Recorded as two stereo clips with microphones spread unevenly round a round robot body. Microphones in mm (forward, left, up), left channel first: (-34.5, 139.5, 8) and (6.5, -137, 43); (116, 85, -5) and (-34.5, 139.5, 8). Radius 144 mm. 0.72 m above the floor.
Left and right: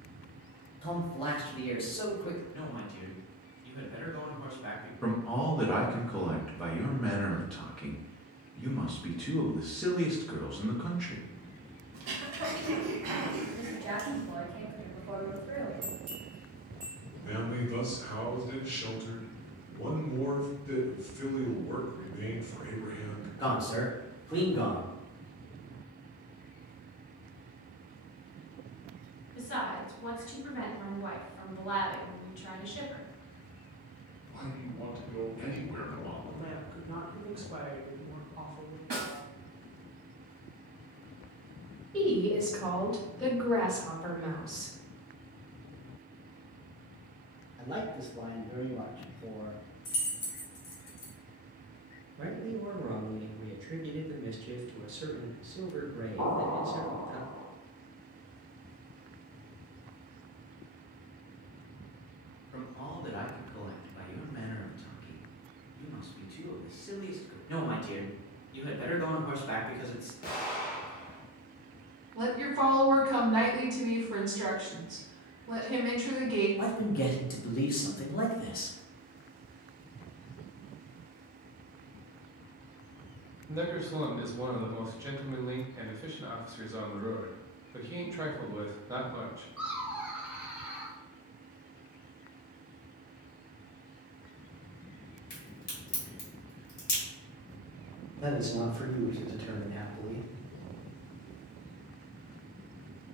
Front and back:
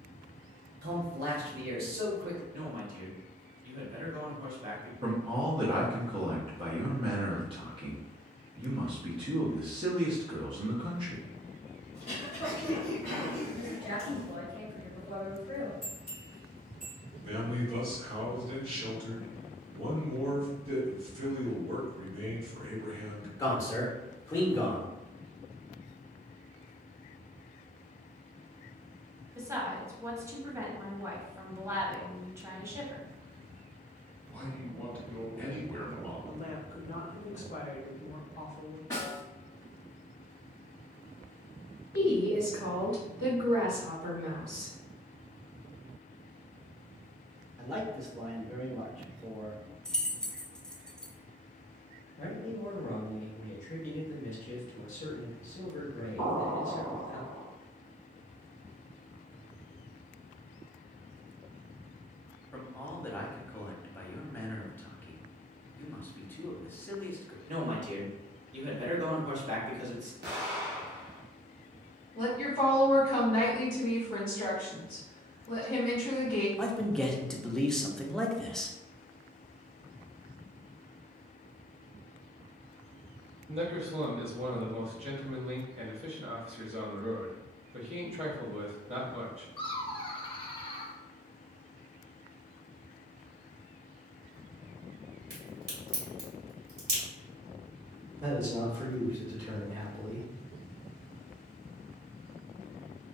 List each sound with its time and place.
0.8 s a man speaking: 165° left, 0.9 m
2.5 s a man speaking: 135° left, 1.3 m
5.0 s a man speaking: 170° left, 0.6 m
11.9 s throat clearing: 80° right, 0.6 m
13.5 s a woman speaking: 80° right, 1.0 m
15.8 s a bell: 150° right, 1.2 m
17.2 s a man speaking: 125° left, 1.7 m
23.4 s a man speaking: 35° left, 0.8 m
29.4 s a woman speaking: 90° left, 1.0 m
34.3 s a man speaking: 45° left, 1.2 m
36.3 s a woman speaking: 10° right, 0.6 m
38.9 s a snare drum: 85° right, 1.3 m
41.9 s a woman speaking: straight behind, 1.6 m
47.6 s a man speaking: 150° right, 0.7 m
49.9 s keys jangling: 65° left, 0.7 m
52.2 s a man speaking: 40° right, 0.7 m
56.2 s an explosion: 140° right, 1.3 m
62.5 s a man speaking: 55° left, 0.9 m
67.5 s a man speaking: 120° left, 1.4 m
70.2 s an explosion: 160° left, 0.7 m
72.2 s a woman speaking: 50° right, 0.7 m
76.6 s a man speaking: 65° left, 0.6 m
83.5 s a man speaking: 165° right, 0.7 m
89.6 s laughter: 10° left, 0.6 m
95.3 s a crack: 150° left, 1.3 m
98.2 s a man speaking: 160° right, 1.4 m